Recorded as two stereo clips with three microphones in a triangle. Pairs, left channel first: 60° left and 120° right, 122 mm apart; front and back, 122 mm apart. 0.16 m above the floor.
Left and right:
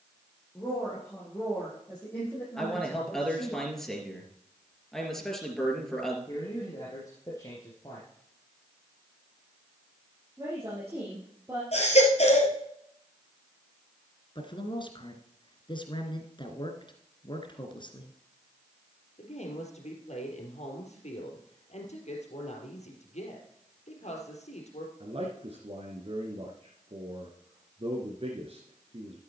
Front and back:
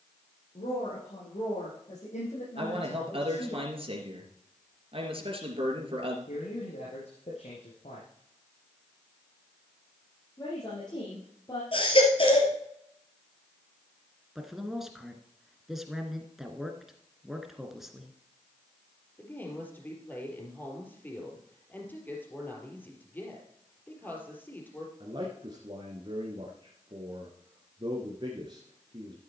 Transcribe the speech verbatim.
Roar upon roar as the infinite I want to help others find the Savior. I am especially burdened for others. He renewed his efforts, but changed his plan. Reddy's on the team, but... But for the most part, this remnant that worked, worked hopelessly. The game was to be played in Holmes Field, and tickets were not easy to get, because the seats were... I liked this line very much, for though the biggest, he was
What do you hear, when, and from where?
0.6 s a woman speaking: 20° right, 5.5 m; by 3.6 s 15° right, 8 m
2.6 s a man speaking: 145° left, 3 m
6.3 s a man speaking: straight ahead, 3.5 m
10.4 s a woman speaking: 55° right, 5 m
11.7 s a baby crying: 40° left, 3 m
14.3 s a man speaking: 95° left, 1.9 m
19.2 s a woman speaking: 75° left, 4 m
25.0 s a man speaking: 140° right, 1.9 m